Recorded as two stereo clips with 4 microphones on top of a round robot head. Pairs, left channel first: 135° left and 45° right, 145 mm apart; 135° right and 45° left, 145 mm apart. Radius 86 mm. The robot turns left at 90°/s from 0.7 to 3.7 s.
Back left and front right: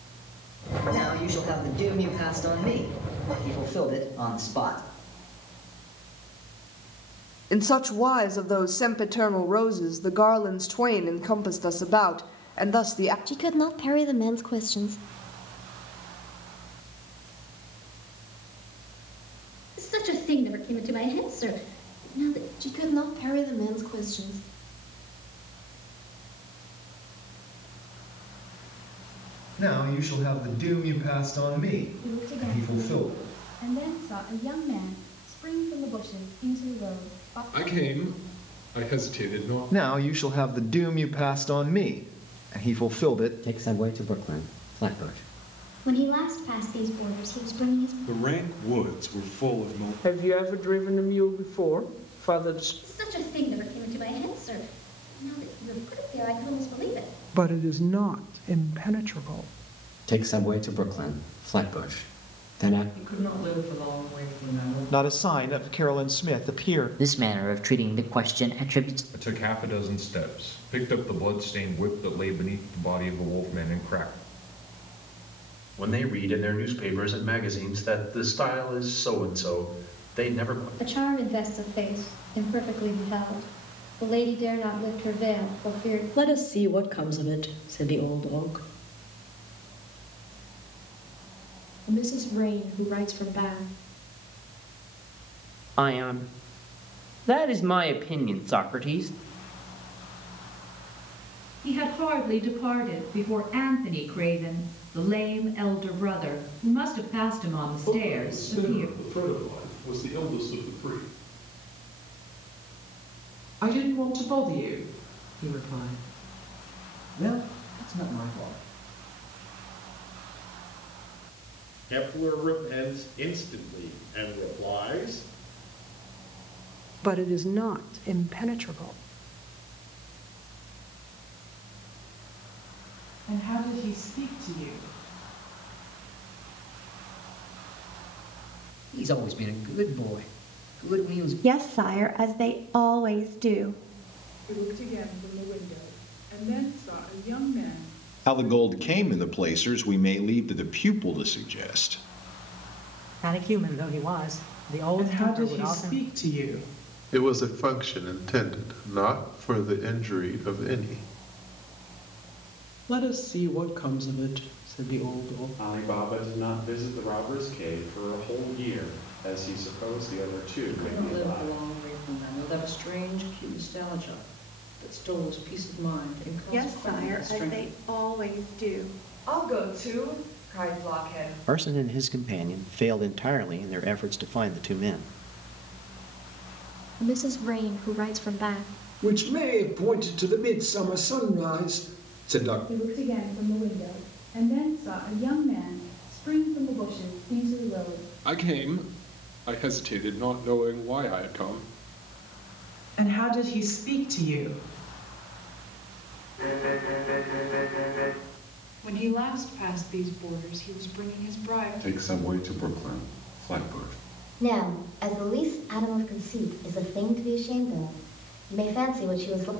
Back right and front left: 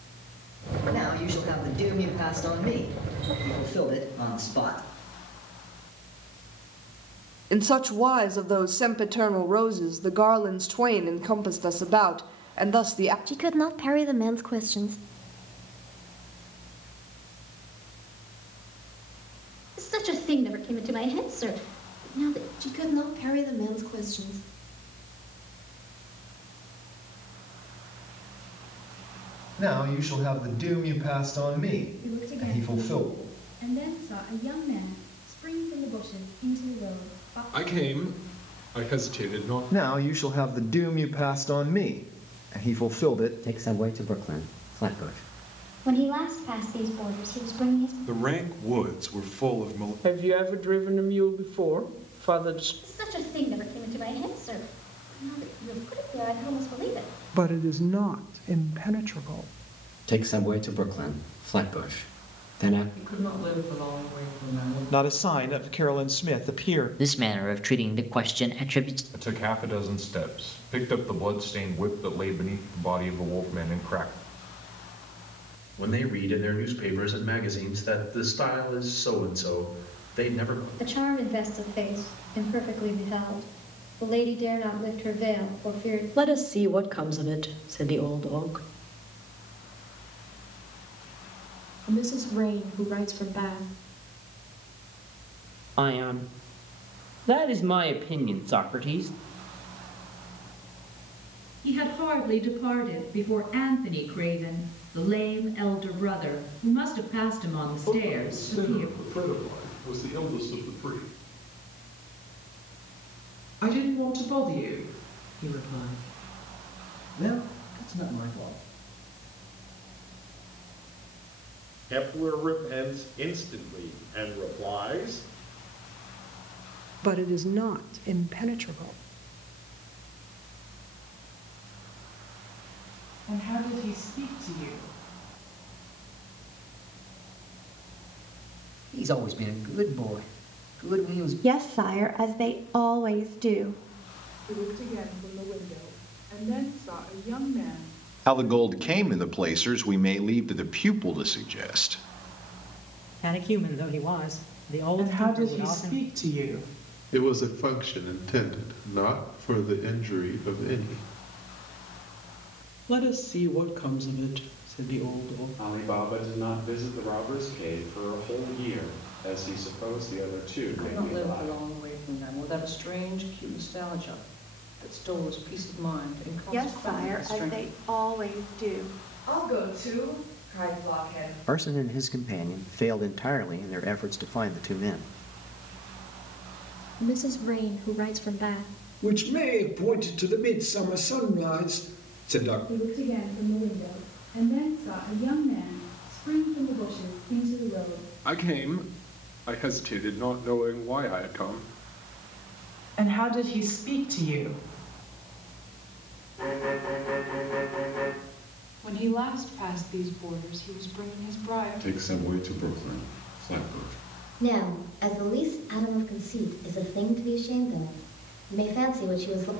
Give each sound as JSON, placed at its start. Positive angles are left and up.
{"t": 0.9, "sound": "a man speaking", "azimuth_deg": 95, "distance_m": 5.0}
{"t": 7.5, "sound": "a woman speaking", "azimuth_deg": 85, "distance_m": 0.7}
{"t": 13.3, "sound": "a woman speaking", "azimuth_deg": 120, "distance_m": 0.6}
{"t": 19.8, "sound": "a woman speaking", "azimuth_deg": 135, "distance_m": 2.0}
{"t": 22.6, "sound": "a woman speaking", "azimuth_deg": -170, "distance_m": 3.0}
{"t": 29.6, "sound": "a man speaking", "azimuth_deg": 140, "distance_m": 4.5}
{"t": 32.0, "sound": "a woman speaking", "azimuth_deg": -160, "distance_m": 3.5}
{"t": 37.5, "sound": "a man speaking", "azimuth_deg": 135, "distance_m": 2.0}
{"t": 39.7, "sound": "a man speaking", "azimuth_deg": -160, "distance_m": 0.7}
{"t": 43.4, "sound": "a man speaking", "azimuth_deg": 165, "distance_m": 0.7}
{"t": 45.9, "sound": "a woman speaking", "azimuth_deg": 125, "distance_m": 4.5}
{"t": 48.1, "sound": "a man speaking", "azimuth_deg": 130, "distance_m": 1.4}
{"t": 50.0, "sound": "a woman speaking", "azimuth_deg": 80, "distance_m": 0.9}
{"t": 52.8, "sound": "a woman speaking", "azimuth_deg": 155, "distance_m": 3.5}
{"t": 57.3, "sound": "a woman speaking", "azimuth_deg": 5, "distance_m": 0.6}
{"t": 60.1, "sound": "a man speaking", "azimuth_deg": -175, "distance_m": 1.3}
{"t": 63.0, "sound": "a woman speaking", "azimuth_deg": 170, "distance_m": 5.5}
{"t": 64.9, "sound": "a man speaking", "azimuth_deg": -175, "distance_m": 0.7}
{"t": 67.0, "sound": "a man speaking", "azimuth_deg": -45, "distance_m": 0.7}
{"t": 69.1, "sound": "a man speaking", "azimuth_deg": 140, "distance_m": 3.0}
{"t": 75.8, "sound": "a man speaking", "azimuth_deg": -145, "distance_m": 3.0}
{"t": 80.8, "sound": "a woman speaking", "azimuth_deg": -175, "distance_m": 3.5}
{"t": 86.2, "sound": "a woman speaking", "azimuth_deg": 130, "distance_m": 1.6}
{"t": 91.9, "sound": "a woman speaking", "azimuth_deg": 155, "distance_m": 2.5}
{"t": 95.8, "sound": "a man speaking", "azimuth_deg": 35, "distance_m": 1.0}
{"t": 101.6, "sound": "a woman speaking", "azimuth_deg": -125, "distance_m": 6.0}
{"t": 107.9, "sound": "a man speaking", "azimuth_deg": 175, "distance_m": 3.5}
{"t": 113.6, "sound": "a woman speaking", "azimuth_deg": -120, "distance_m": 4.0}
{"t": 117.2, "sound": "a man speaking", "azimuth_deg": -160, "distance_m": 5.0}
{"t": 121.9, "sound": "a man speaking", "azimuth_deg": 125, "distance_m": 3.0}
{"t": 127.0, "sound": "a woman speaking", "azimuth_deg": 35, "distance_m": 0.6}
{"t": 133.3, "sound": "a woman speaking", "azimuth_deg": -175, "distance_m": 6.0}
{"t": 138.9, "sound": "a man speaking", "azimuth_deg": 115, "distance_m": 1.5}
{"t": 141.4, "sound": "a woman speaking", "azimuth_deg": -10, "distance_m": 0.7}
{"t": 144.5, "sound": "a woman speaking", "azimuth_deg": 145, "distance_m": 3.5}
{"t": 148.3, "sound": "a man speaking", "azimuth_deg": 130, "distance_m": 0.7}
{"t": 153.2, "sound": "a man speaking", "azimuth_deg": -110, "distance_m": 1.1}
{"t": 155.0, "sound": "a woman speaking", "azimuth_deg": 115, "distance_m": 2.0}
{"t": 157.1, "sound": "a man speaking", "azimuth_deg": -140, "distance_m": 1.8}
{"t": 162.9, "sound": "a woman speaking", "azimuth_deg": -170, "distance_m": 1.9}
{"t": 165.6, "sound": "a man speaking", "azimuth_deg": 175, "distance_m": 5.0}
{"t": 170.7, "sound": "a woman speaking", "azimuth_deg": 165, "distance_m": 5.0}
{"t": 176.5, "sound": "a woman speaking", "azimuth_deg": 145, "distance_m": 2.5}
{"t": 179.3, "sound": "a woman speaking", "azimuth_deg": -140, "distance_m": 3.0}
{"t": 181.5, "sound": "a man speaking", "azimuth_deg": -70, "distance_m": 0.6}
{"t": 187.0, "sound": "a woman speaking", "azimuth_deg": -140, "distance_m": 1.4}
{"t": 189.0, "sound": "a man speaking", "azimuth_deg": -105, "distance_m": 2.5}
{"t": 192.7, "sound": "a woman speaking", "azimuth_deg": -150, "distance_m": 4.0}
{"t": 198.2, "sound": "a man speaking", "azimuth_deg": -65, "distance_m": 1.1}
{"t": 203.0, "sound": "a woman speaking", "azimuth_deg": 150, "distance_m": 4.0}
{"t": 206.4, "sound": "a violin", "azimuth_deg": 145, "distance_m": 3.5}
{"t": 208.8, "sound": "a woman speaking", "azimuth_deg": 170, "distance_m": 5.5}
{"t": 211.8, "sound": "a man speaking", "azimuth_deg": -150, "distance_m": 4.0}
{"t": 214.4, "sound": "a woman speaking", "azimuth_deg": -145, "distance_m": 4.0}